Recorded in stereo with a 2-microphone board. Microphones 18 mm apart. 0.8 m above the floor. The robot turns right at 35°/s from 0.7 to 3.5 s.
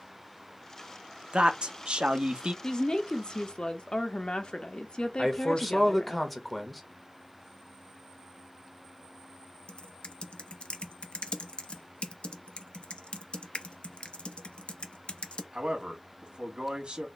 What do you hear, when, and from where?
1.3 s a woman speaking: 115° right, 0.7 m; by 2.5 s 75° right, 0.7 m
2.6 s a woman speaking: 45° left, 0.8 m; by 6.2 s 75° left, 0.8 m
5.2 s a man speaking: 10° left (ahead or behind), 1.0 m
9.7 s typing on a keyboard: 70° left (ahead or behind), 0.6 m
15.5 s a man speaking: 60° right (ahead or behind), 1.7 m